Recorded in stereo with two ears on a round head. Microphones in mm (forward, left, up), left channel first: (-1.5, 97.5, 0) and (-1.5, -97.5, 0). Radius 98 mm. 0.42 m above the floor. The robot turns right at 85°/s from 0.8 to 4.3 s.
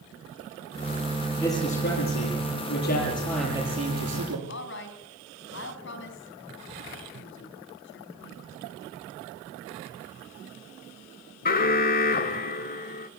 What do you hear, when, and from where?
1.4 s a man speaking: straight ahead, 8.5 m; by 4.4 s 110° right, 8.5 m
4.5 s a woman speaking: 55° left (ahead or behind), 3.5 m
11.4 s an alarm: 45° left (ahead or behind), 1.5 m